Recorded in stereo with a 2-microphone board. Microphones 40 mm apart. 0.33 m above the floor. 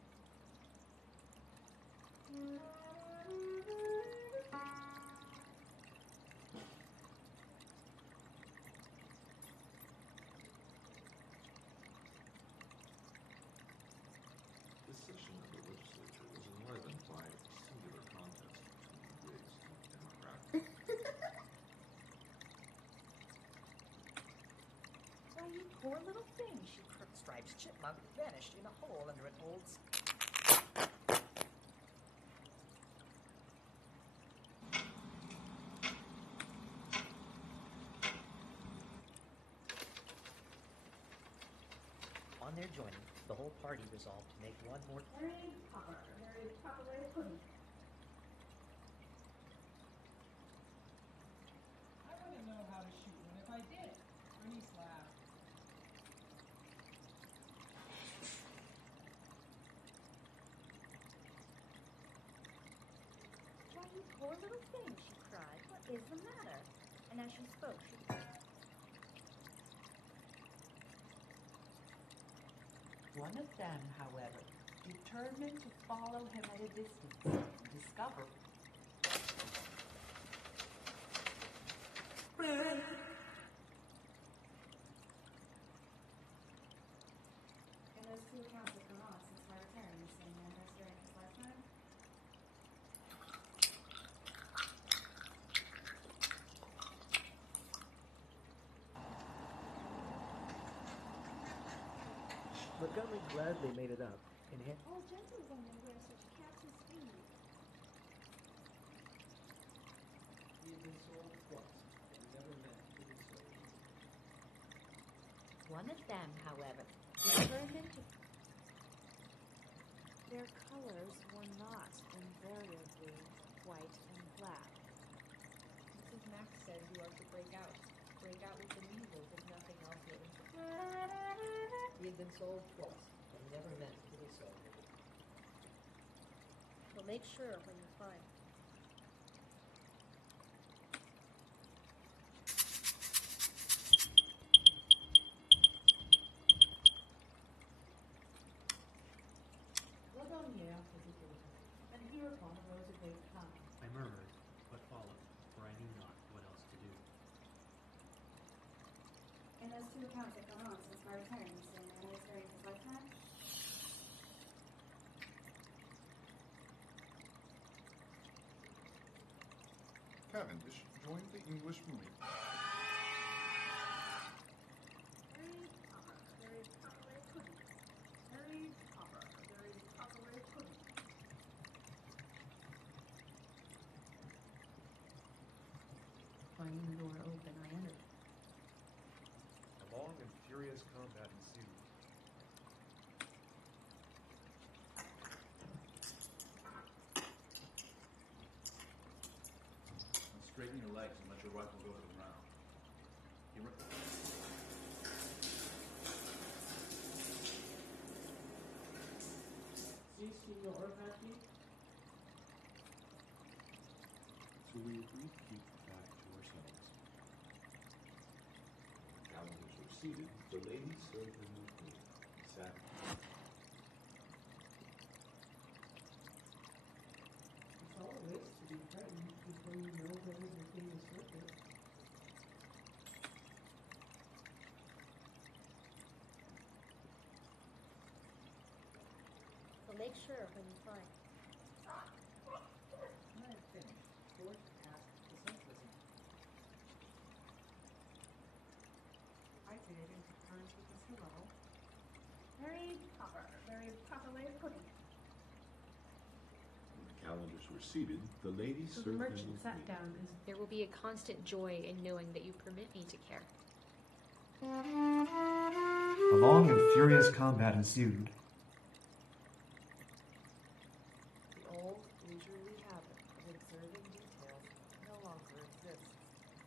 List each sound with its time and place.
2.3 s a flute: 60° left (ahead or behind), 3 m
4.5 s a piano: 10° right (ahead or behind), 1.6 m
6.5 s a snare drum: 75° right (ahead or behind), 5 m
9.4 s keys jangling: 20° right (ahead or behind), 1.0 m
14.9 s a man speaking: 20° left (ahead or behind), 4.5 m
20.5 s a giggle: 65° left (ahead or behind), 1.8 m
25.4 s a woman speaking: 20° left (ahead or behind), 1.5 m
27.1 s a man speaking: 15° left (ahead or behind), 1.4 m
29.9 s tearing paper: 25° left (ahead or behind), 0.6 m
34.6 s ticking: 25° left (ahead or behind), 1.8 m
39.7 s a crack: 25° right (ahead or behind), 0.9 m
42.4 s a man speaking: 20° left (ahead or behind), 1.3 m
45.1 s a woman speaking: 80° right, 8 m
52.0 s a woman speaking: 30° right (ahead or behind), 7.5 m
57.7 s a sneeze: 60° right (ahead or behind), 8.5 m
63.8 s a woman speaking: 40° right (ahead or behind), 1.3 m
68.1 s a thud: 55° left (ahead or behind), 1.9 m
73.1 s a woman speaking: 45° left (ahead or behind), 2.5 m
77.2 s a thud: 25° right (ahead or behind), 4 m
79.0 s a crack: 15° left (ahead or behind), 0.8 m
82.4 s singing: 75° left (ahead or behind), 1.6 m
88.0 s a woman speaking: 55° right (ahead or behind), 8.5 m
92.9 s chewing: 20° right (ahead or behind), 1.6 m
99.0 s a bird: centre (ahead or behind), 0.7 m
102.8 s a man speaking: 15° right (ahead or behind), 0.9 m
104.8 s a woman speaking: 15° right (ahead or behind), 5.5 m
110.6 s a man speaking: 75° right (ahead or behind), 5.5 m
115.7 s a woman speaking: 20° left (ahead or behind), 1.2 m
117.2 s a thud: 45° left (ahead or behind), 0.7 m
120.3 s a woman speaking: 5° right (ahead or behind), 0.9 m
125.9 s a woman speaking: 35° right (ahead or behind), 1.3 m
130.5 s a flute: 25° right (ahead or behind), 0.7 m
132.0 s a man speaking: 35° right (ahead or behind), 7 m
136.9 s a woman speaking: 30° left (ahead or behind), 1.2 m
142.5 s a rattle: 15° right (ahead or behind), 0.9 m
143.9 s an alarm: 5° right (ahead or behind), 0.7 m
148.7 s scissors: 10° right (ahead or behind), 0.8 m
150.1 s a woman speaking: 80° right, 8.5 m
153.8 s a man speaking: 20° left (ahead or behind), 4 m
159.6 s a woman speaking: 85° right, 8.5 m
163.1 s laughter: 45° right (ahead or behind), 4 m
165.2 s a finger snap: 10° right (ahead or behind), 2.5 m
170.3 s a man speaking: 5° left (ahead or behind), 1.5 m
172.2 s a scream: 35° right (ahead or behind), 6 m
175.3 s a woman speaking: 25° left (ahead or behind), 3.5 m
178.3 s a woman speaking: 70° right (ahead or behind), 4.5 m
181.2 s tapping: 65° right (ahead or behind), 1.5 m
186.6 s a woman speaking: 40° right (ahead or behind), 1.9 m
189.8 s a man speaking: 30° right (ahead or behind), 1.9 m
195.0 s crushing: 55° right (ahead or behind), 6 m
200.3 s a man speaking: 55° right (ahead or behind), 5 m
203.8 s dripping: 50° right (ahead or behind), 7.5 m
210.1 s a man speaking: 75° right (ahead or behind), 4.5 m
214.7 s a man speaking: 65° left (ahead or behind), 3 m
219.0 s a man speaking: 75° right (ahead or behind), 7.5 m
222.8 s a whoosh: 35° right (ahead or behind), 1.0 m
227.8 s a woman speaking: 45° right (ahead or behind), 7 m
233.1 s a microwave: 35° left (ahead or behind), 2.5 m
239.9 s a woman speaking: 35° left (ahead or behind), 1.8 m
241.8 s a squeak: 20° right (ahead or behind), 5 m
243.3 s a man speaking: 70° right (ahead or behind), 6 m
249.7 s a woman speaking: 20° right (ahead or behind), 3.5 m
252.6 s a woman speaking: 25° left (ahead or behind), 2.5 m
256.9 s a man speaking: 10° left (ahead or behind), 4.5 m
258.9 s a woman speaking: 35° right (ahead or behind), 1.7 m
260.5 s a woman speaking: 15° right (ahead or behind), 1.1 m
264.6 s a flute: 10° left (ahead or behind), 0.9 m
266.3 s a man speaking: 55° left (ahead or behind), 2.5 m
271.6 s a woman speaking: 35° right (ahead or behind), 1.6 m